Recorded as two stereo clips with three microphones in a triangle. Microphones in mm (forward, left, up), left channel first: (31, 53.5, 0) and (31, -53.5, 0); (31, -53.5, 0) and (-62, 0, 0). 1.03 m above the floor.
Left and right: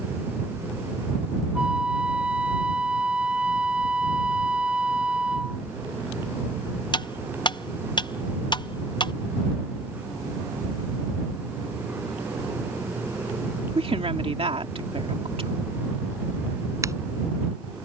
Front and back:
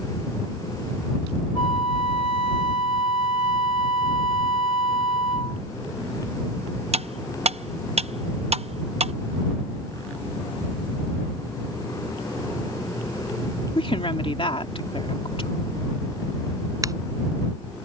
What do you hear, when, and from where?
1.6 s a flute: 10° right
6.9 s cutlery clinking: 135° left
13.8 s a woman speaking: 65° right
16.8 s tearing paper: 150° right